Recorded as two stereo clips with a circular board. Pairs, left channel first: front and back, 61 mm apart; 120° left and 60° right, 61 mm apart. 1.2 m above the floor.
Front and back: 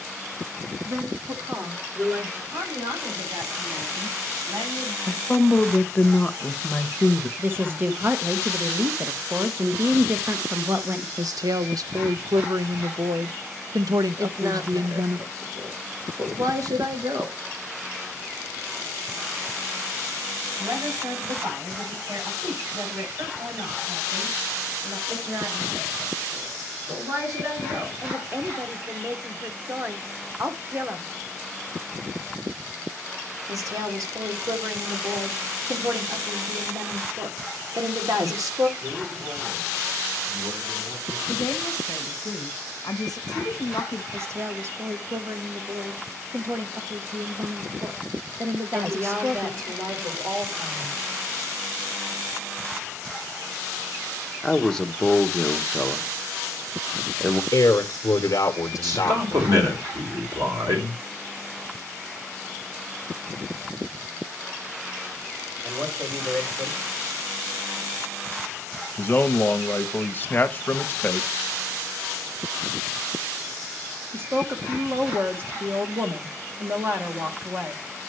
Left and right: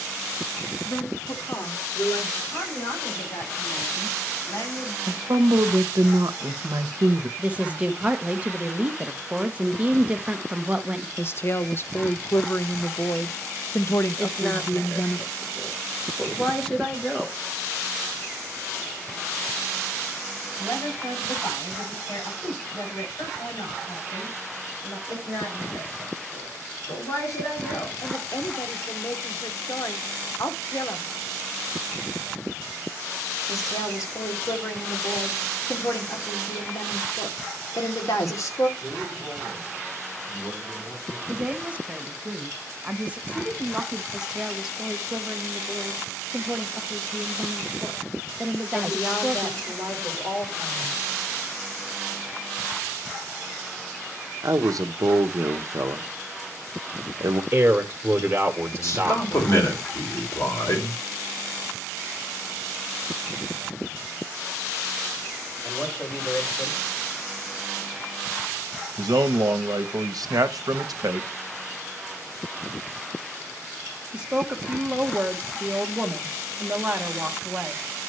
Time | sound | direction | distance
0.8 | a woman speaking | 150° left | 1.2 m
2.4 | a woman speaking | 160° left | 6.5 m
5.1 | a woman speaking | 70° right | 0.9 m
7.4 | a woman speaking | 130° right | 0.9 m
11.2 | a woman speaking | 170° left | 0.6 m
14.2 | a woman speaking | 155° right | 1.5 m
20.6 | a woman speaking | 150° left | 7 m
25.1 | a woman speaking | 140° left | 6 m
28.0 | a woman speaking | 130° left | 1.2 m
33.5 | a woman speaking | 150° left | 2 m
38.8 | a man speaking | 170° left | 7 m
41.3 | a woman speaking | 10° left | 1.1 m
44.1 | a woman speaking | 140° right | 1.3 m
48.7 | a woman speaking | 160° right | 4.5 m
54.4 | a man speaking | 80° right | 0.8 m
57.5 | a man speaking | 5° right | 0.9 m
58.8 | a man speaking | 165° left | 4 m
65.6 | a man speaking | straight behind | 5.5 m
69.0 | a man speaking | 60° right | 0.9 m
74.1 | a woman speaking | 130° right | 1.6 m